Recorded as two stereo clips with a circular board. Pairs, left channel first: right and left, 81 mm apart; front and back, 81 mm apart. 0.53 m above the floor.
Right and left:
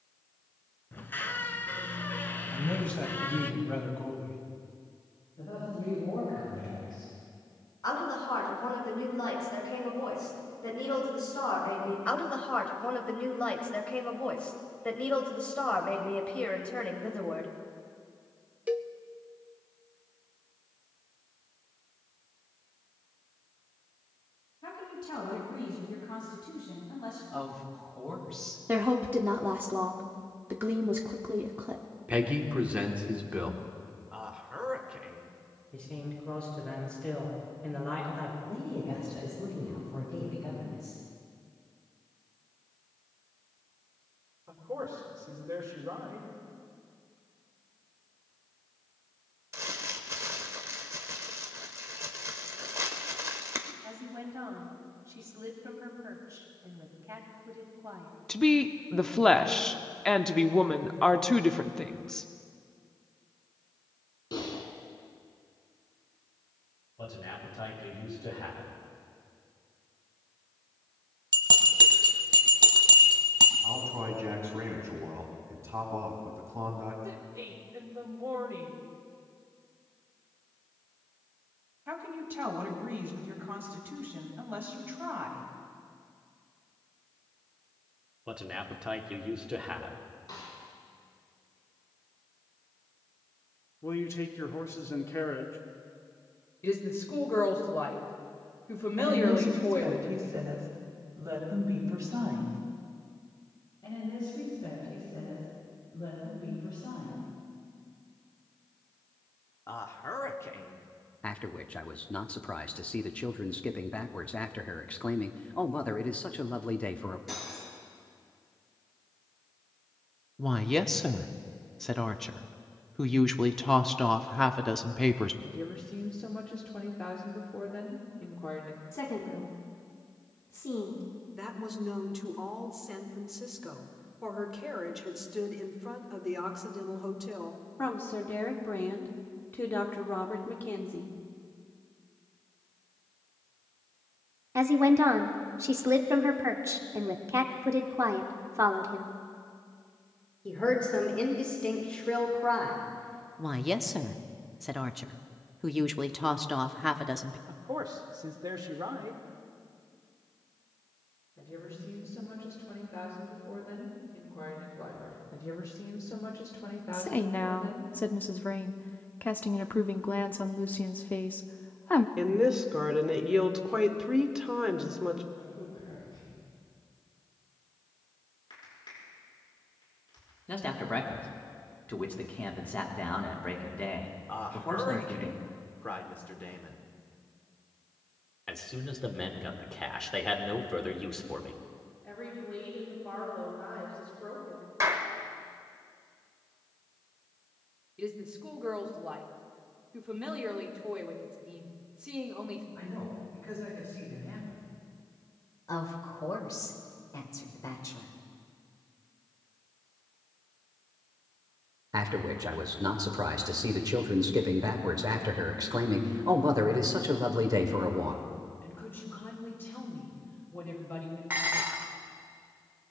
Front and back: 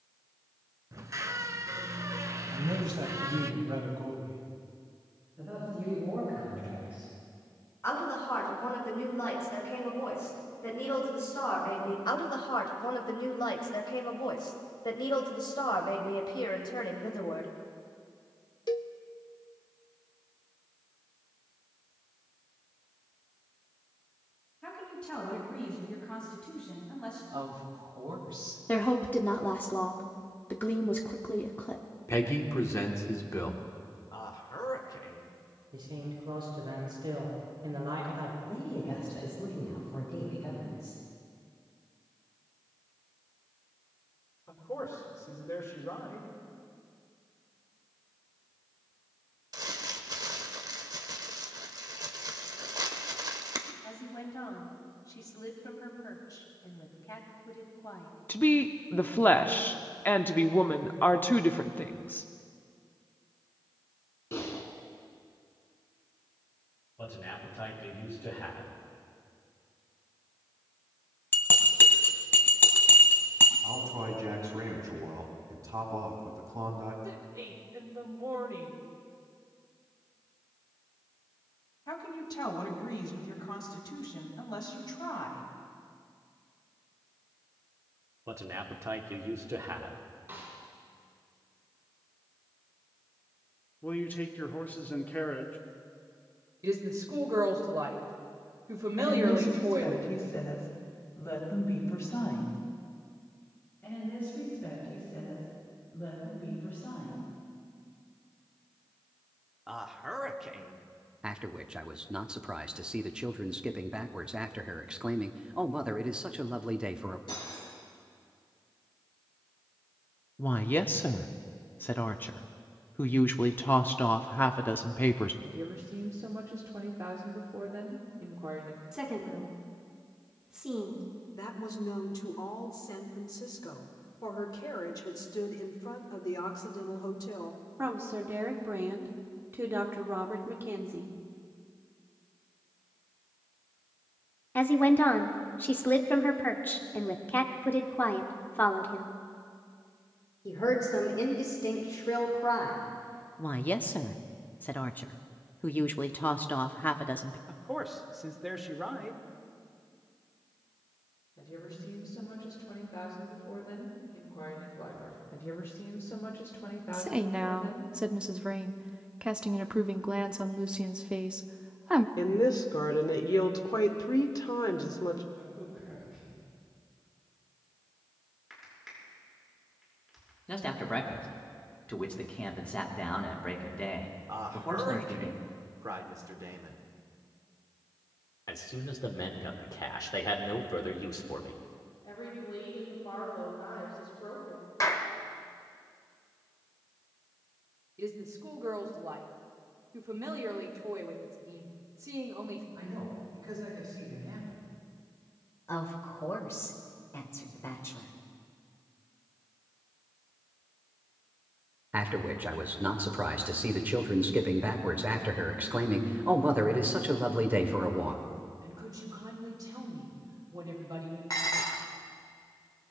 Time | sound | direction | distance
0.9 | a squeak | 145° right | 0.6 m
2.5 | a man speaking | 160° right | 2.5 m
5.4 | a man speaking | 110° right | 6.5 m
7.8 | a woman speaking | 55° right | 6 m
12.1 | a woman speaking | 15° right | 2 m
18.7 | a cowbell | 20° left | 0.5 m
24.6 | a woman speaking | 75° right | 3 m
27.3 | a woman speaking | 175° right | 2.5 m
28.7 | a woman speaking | 50° left | 0.9 m
32.1 | a man speaking | 30° left | 1.4 m
34.1 | a man speaking | 15° left | 1.5 m
35.7 | a man speaking | 165° right | 6 m
38.4 | a woman speaking | 50° right | 4.5 m
44.5 | a man speaking | 45° left | 5 m
49.5 | crumpling | 145° left | 0.9 m
53.8 | a woman speaking | 40° left | 3 m
58.3 | a woman speaking | 15° right | 0.6 m
64.3 | typing on a keyboard | 55° right | 1.6 m
67.0 | a man speaking | 55° right | 4 m
71.3 | a bell | 65° left | 1.2 m
73.6 | a man speaking | 140° left | 3.5 m
77.0 | a woman speaking | 140° left | 2 m
81.9 | a woman speaking | 30° left | 3 m
88.3 | a man speaking | 160° left | 1.3 m
90.3 | a snare drum | 120° right | 4.5 m
93.8 | a man speaking | 55° right | 1.2 m
96.6 | a woman speaking | 140° right | 2 m
99.0 | a woman speaking | 50° left | 3.5 m
103.8 | a woman speaking | 65° right | 7.5 m
109.7 | a man speaking | 95° right | 1.1 m
111.2 | a man speaking | 125° right | 0.6 m
117.3 | cutlery clinking | straight ahead | 4.5 m
120.4 | a woman speaking | 10° right | 0.7 m
125.4 | a woman speaking | 160° right | 1.3 m
128.9 | a woman speaking | 105° right | 1.6 m
131.3 | a woman speaking | 5° left | 1.7 m
137.8 | a woman speaking | 135° right | 1.3 m
144.6 | a woman speaking | 55° left | 1.0 m
150.4 | a woman speaking | 15° right | 1.9 m
153.4 | a woman speaking | 5° left | 0.6 m
157.5 | a man speaking | 95° left | 1.3 m
161.4 | a woman speaking | 35° right | 7.5 m
165.3 | a woman speaking | 50° right | 1.6 m
166.9 | a woman speaking | 120° right | 0.6 m
172.2 | a woman speaking | 10° left | 1.1 m
175.3 | a crack | 90° right | 5.5 m
180.5 | a man speaking | 50° right | 1.4 m
184.3 | a man speaking | 150° right | 1.4 m
188.5 | a man speaking | 5° right | 1.5 m
192.0 | a woman speaking | 20° right | 7 m
194.8 | a clap | 45° left | 1.4 m
198.0 | a woman speaking | 165° left | 1.7 m
202.8 | a man speaking | 150° right | 6 m
205.7 | a woman speaking | 50° right | 1.9 m
211.9 | a man speaking | 115° left | 1.4 m
218.6 | a woman speaking | 150° right | 3 m
221.3 | dishes clattering | 30° left | 1.2 m